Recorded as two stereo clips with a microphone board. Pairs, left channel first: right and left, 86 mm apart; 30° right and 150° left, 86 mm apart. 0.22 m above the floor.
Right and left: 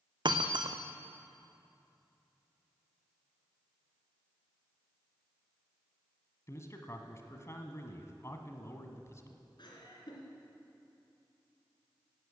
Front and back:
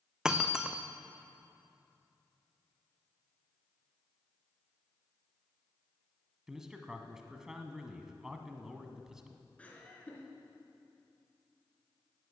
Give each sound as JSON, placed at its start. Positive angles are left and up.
{"t": 0.2, "sound": "breaking glass", "azimuth_deg": 70, "distance_m": 1.0}
{"t": 6.5, "sound": "a man speaking", "azimuth_deg": -130, "distance_m": 1.5}
{"t": 9.6, "sound": "laughter", "azimuth_deg": -100, "distance_m": 3.0}